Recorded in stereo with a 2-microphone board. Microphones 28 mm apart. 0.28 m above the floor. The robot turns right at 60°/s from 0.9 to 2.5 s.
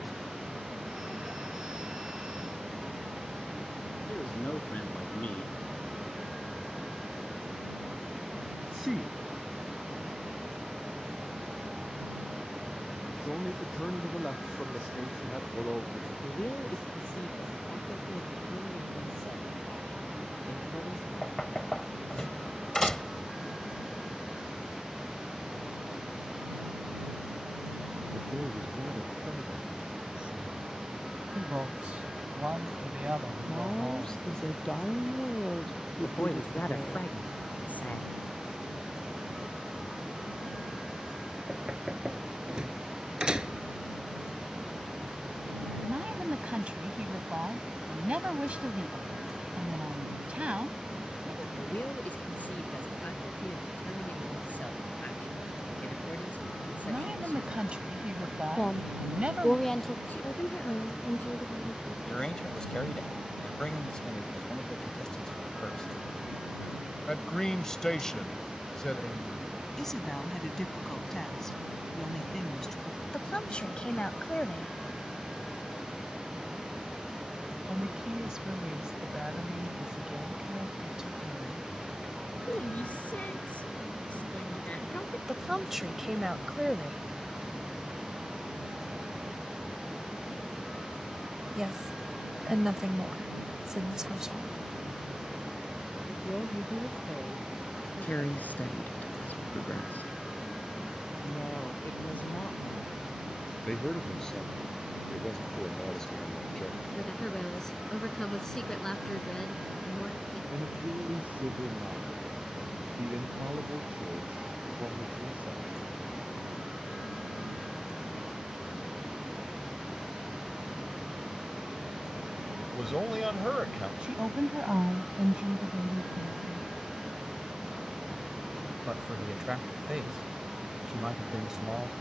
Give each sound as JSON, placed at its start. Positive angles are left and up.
{"t": 4.1, "sound": "a man speaking", "side_deg": 60}
{"t": 8.7, "sound": "a man speaking", "side_deg": -10}
{"t": 13.1, "sound": "a man speaking", "side_deg": 25}
{"t": 16.2, "sound": "a man speaking", "side_deg": 70}
{"t": 21.2, "sound": "knocking", "side_deg": 25}
{"t": 28.1, "sound": "a man speaking", "side_deg": -35}
{"t": 31.4, "sound": "a man speaking", "side_deg": -50}
{"t": 33.5, "sound": "a woman speaking", "side_deg": 25}
{"t": 36.0, "sound": "a man speaking", "side_deg": 65}
{"t": 41.5, "sound": "knocking", "side_deg": -30}
{"t": 45.8, "sound": "a woman speaking", "side_deg": -45}
{"t": 51.6, "sound": "a man speaking", "side_deg": 65}
{"t": 56.8, "sound": "a woman speaking", "side_deg": -40}
{"t": 58.6, "sound": "a woman speaking", "side_deg": 15}
{"t": 60.1, "sound": "a woman speaking", "side_deg": 75}
{"t": 62.1, "sound": "a man speaking", "side_deg": 30}
{"t": 67.1, "sound": "a man speaking", "side_deg": 20}
{"t": 69.8, "sound": "a woman speaking", "side_deg": 15}
{"t": 73.1, "sound": "a woman speaking", "side_deg": 35}
{"t": 77.7, "sound": "a woman speaking", "side_deg": -25}
{"t": 82.5, "sound": "a woman speaking", "side_deg": 50}
{"t": 85.3, "sound": "a woman speaking", "side_deg": -10}
{"t": 91.6, "sound": "a woman speaking", "side_deg": -20}
{"t": 96.1, "sound": "a woman speaking", "side_deg": 40}
{"t": 98.0, "sound": "a woman speaking", "side_deg": 70}
{"t": 101.2, "sound": "a woman speaking", "side_deg": 65}
{"t": 103.7, "sound": "a man speaking", "side_deg": 20}
{"t": 107.0, "sound": "a woman speaking", "side_deg": 20}
{"t": 110.5, "sound": "a man speaking", "side_deg": -65}
{"t": 122.6, "sound": "a man speaking", "side_deg": -10}
{"t": 124.0, "sound": "a woman speaking", "side_deg": -35}
{"t": 128.8, "sound": "a man speaking", "side_deg": -20}